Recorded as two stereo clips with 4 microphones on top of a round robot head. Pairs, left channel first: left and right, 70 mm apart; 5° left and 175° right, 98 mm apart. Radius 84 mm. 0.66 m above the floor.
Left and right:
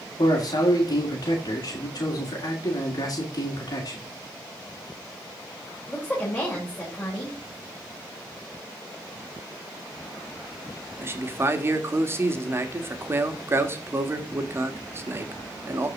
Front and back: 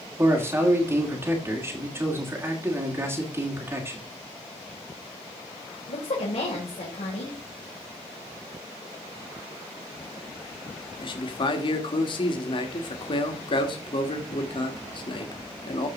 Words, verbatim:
or of salaried game protector should be chosen for active and aggressive game protection. Looks like a man, said Connie. There should be five-year closed seasons active for quail, grouse, plover, woodcock, snipe, and all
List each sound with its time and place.
0.2 s a man speaking: 120° left, 2.5 m
5.9 s a woman speaking: 25° left, 4 m
11.0 s a man speaking: 35° right, 1.7 m